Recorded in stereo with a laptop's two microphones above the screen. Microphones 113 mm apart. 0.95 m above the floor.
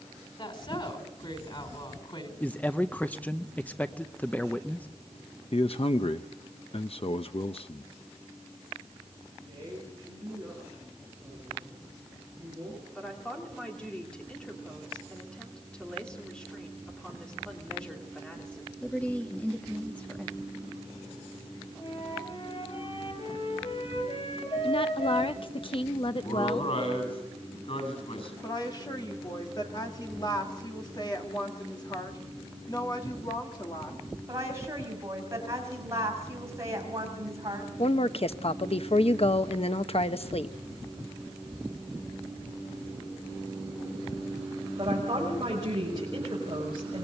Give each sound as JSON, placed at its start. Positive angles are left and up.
{"t": 0.4, "sound": "a woman speaking", "side_deg": 50, "distance_m": 4.0}
{"t": 2.4, "sound": "a man speaking", "side_deg": 15, "distance_m": 0.6}
{"t": 5.5, "sound": "a man speaking", "side_deg": 55, "distance_m": 0.5}
{"t": 9.4, "sound": "a woman speaking", "side_deg": 15, "distance_m": 8.5}
{"t": 12.9, "sound": "a woman speaking", "side_deg": 5, "distance_m": 2.5}
{"t": 18.8, "sound": "a woman speaking", "side_deg": 10, "distance_m": 1.3}
{"t": 21.8, "sound": "a flute", "side_deg": 60, "distance_m": 5.5}
{"t": 24.6, "sound": "a woman speaking", "side_deg": 50, "distance_m": 0.5}
{"t": 26.2, "sound": "a man speaking", "side_deg": 55, "distance_m": 6.5}
{"t": 28.4, "sound": "a woman speaking", "side_deg": 35, "distance_m": 2.0}
{"t": 34.3, "sound": "a woman speaking", "side_deg": -25, "distance_m": 6.0}
{"t": 37.8, "sound": "a woman speaking", "side_deg": 60, "distance_m": 0.8}
{"t": 44.8, "sound": "a woman speaking", "side_deg": -40, "distance_m": 5.5}